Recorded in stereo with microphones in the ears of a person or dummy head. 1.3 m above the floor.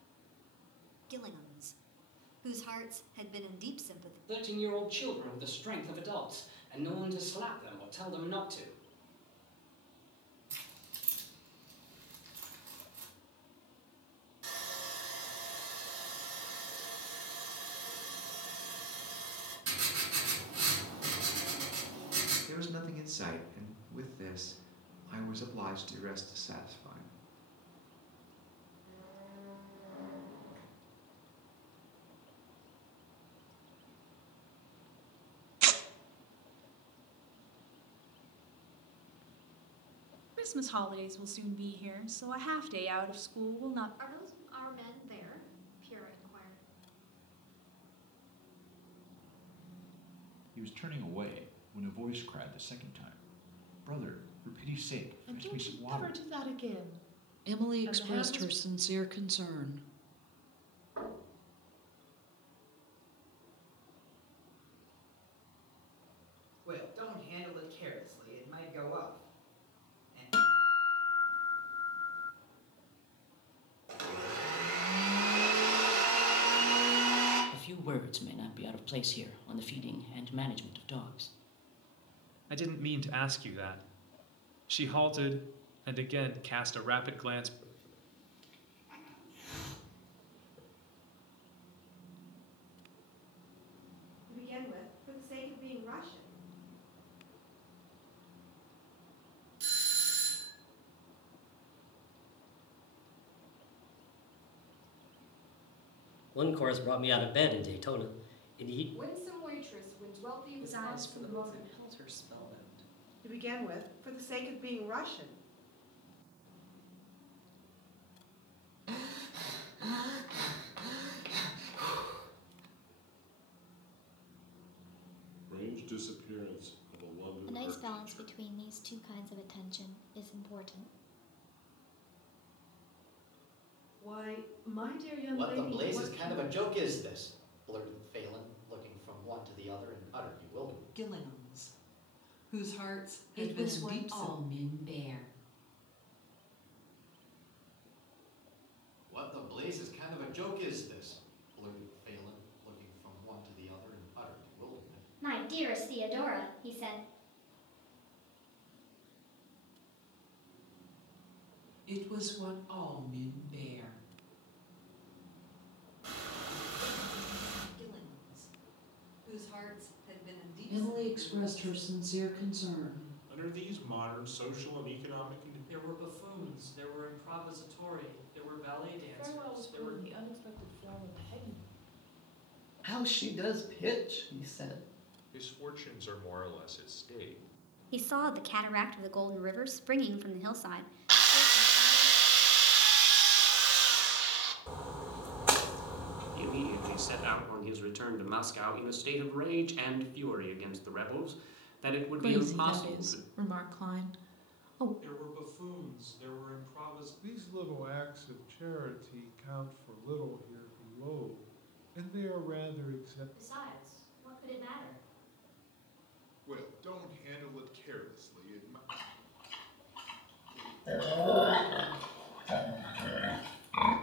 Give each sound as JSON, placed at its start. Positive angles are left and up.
{"t": 1.1, "sound": "a woman speaking", "side_deg": -85, "distance_m": 0.9}
{"t": 4.3, "sound": "a man speaking", "side_deg": -45, "distance_m": 4.5}
{"t": 10.5, "sound": "keys jangling", "side_deg": -10, "distance_m": 1.6}
{"t": 14.4, "sound": "sawing", "side_deg": -80, "distance_m": 3.0}
{"t": 19.7, "sound": "writing", "side_deg": -70, "distance_m": 3.0}
{"t": 22.5, "sound": "a man speaking", "side_deg": -45, "distance_m": 1.3}
{"t": 28.9, "sound": "a squeak", "side_deg": -55, "distance_m": 2.5}
{"t": 35.6, "sound": "tearing paper", "side_deg": -85, "distance_m": 0.6}
{"t": 40.4, "sound": "a woman speaking", "side_deg": -70, "distance_m": 0.6}
{"t": 44.0, "sound": "a woman speaking", "side_deg": -80, "distance_m": 2.0}
{"t": 50.5, "sound": "a man speaking", "side_deg": -40, "distance_m": 0.8}
{"t": 55.3, "sound": "a woman speaking", "side_deg": -35, "distance_m": 1.1}
{"t": 57.5, "sound": "a woman speaking", "side_deg": -60, "distance_m": 0.7}
{"t": 61.0, "sound": "knocking", "side_deg": -85, "distance_m": 3.5}
{"t": 66.7, "sound": "a man speaking", "side_deg": -85, "distance_m": 3.5}
{"t": 70.3, "sound": "a guitar", "side_deg": 30, "distance_m": 1.1}
{"t": 73.9, "sound": "a blender", "side_deg": -75, "distance_m": 1.6}
{"t": 77.5, "sound": "a man speaking", "side_deg": 35, "distance_m": 0.9}
{"t": 82.5, "sound": "a man speaking", "side_deg": -70, "distance_m": 0.7}
{"t": 87.6, "sound": "a hiss", "side_deg": 0, "distance_m": 1.5}
{"t": 94.3, "sound": "a woman speaking", "side_deg": -45, "distance_m": 1.9}
{"t": 99.6, "sound": "a doorbell", "side_deg": -50, "distance_m": 1.4}
{"t": 106.3, "sound": "a man speaking", "side_deg": 55, "distance_m": 0.7}
{"t": 108.9, "sound": "a woman speaking", "side_deg": -10, "distance_m": 4.0}
{"t": 110.6, "sound": "a woman speaking", "side_deg": -60, "distance_m": 2.0}
{"t": 113.2, "sound": "a woman speaking", "side_deg": -10, "distance_m": 1.7}
{"t": 118.9, "sound": "breathing", "side_deg": -55, "distance_m": 1.5}
{"t": 125.5, "sound": "a man speaking", "side_deg": -65, "distance_m": 1.9}
{"t": 127.5, "sound": "a woman speaking", "side_deg": 25, "distance_m": 0.8}
{"t": 134.0, "sound": "a woman speaking", "side_deg": 5, "distance_m": 4.5}
{"t": 135.3, "sound": "a man speaking", "side_deg": -65, "distance_m": 3.5}
{"t": 140.9, "sound": "a woman speaking", "side_deg": 15, "distance_m": 1.7}
{"t": 143.4, "sound": "a woman speaking", "side_deg": 0, "distance_m": 3.0}
{"t": 149.1, "sound": "a man speaking", "side_deg": -85, "distance_m": 3.5}
{"t": 155.2, "sound": "a woman speaking", "side_deg": -40, "distance_m": 3.0}
{"t": 161.9, "sound": "a woman speaking", "side_deg": -85, "distance_m": 2.5}
{"t": 166.0, "sound": "breathing", "side_deg": -70, "distance_m": 1.4}
{"t": 167.8, "sound": "a woman speaking", "side_deg": -20, "distance_m": 4.5}
{"t": 170.7, "sound": "a woman speaking", "side_deg": -80, "distance_m": 2.5}
{"t": 173.3, "sound": "a man speaking", "side_deg": -75, "distance_m": 2.0}
{"t": 175.7, "sound": "a man speaking", "side_deg": -65, "distance_m": 3.5}
{"t": 179.0, "sound": "a woman speaking", "side_deg": -75, "distance_m": 3.0}
{"t": 180.6, "sound": "footsteps", "side_deg": -40, "distance_m": 1.8}
{"t": 182.8, "sound": "a woman speaking", "side_deg": 15, "distance_m": 1.7}
{"t": 185.3, "sound": "a man speaking", "side_deg": 25, "distance_m": 1.0}
{"t": 187.9, "sound": "a woman speaking", "side_deg": -80, "distance_m": 0.7}
{"t": 191.1, "sound": "a drill", "side_deg": -55, "distance_m": 0.7}
{"t": 194.7, "sound": "a splash", "side_deg": -10, "distance_m": 1.2}
{"t": 196.3, "sound": "a man speaking", "side_deg": -90, "distance_m": 1.3}
{"t": 202.2, "sound": "a woman speaking", "side_deg": -65, "distance_m": 0.9}
{"t": 205.0, "sound": "a man speaking", "side_deg": -35, "distance_m": 3.5}
{"t": 207.2, "sound": "a man speaking", "side_deg": -50, "distance_m": 0.8}
{"t": 213.3, "sound": "a woman speaking", "side_deg": -85, "distance_m": 2.5}
{"t": 216.5, "sound": "a man speaking", "side_deg": -55, "distance_m": 1.9}
{"t": 218.9, "sound": "chewing", "side_deg": 15, "distance_m": 1.8}